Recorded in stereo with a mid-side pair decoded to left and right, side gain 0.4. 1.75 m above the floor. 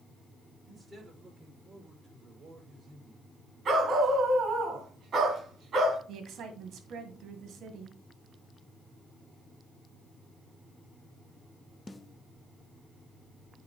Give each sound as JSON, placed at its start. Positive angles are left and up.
{"t": 0.7, "sound": "a man speaking", "azimuth_deg": -20, "distance_m": 5.5}
{"t": 3.6, "sound": "a dog barking", "azimuth_deg": -55, "distance_m": 4.5}
{"t": 6.1, "sound": "a woman speaking", "azimuth_deg": -70, "distance_m": 1.9}
{"t": 11.9, "sound": "a snare drum", "azimuth_deg": 25, "distance_m": 0.8}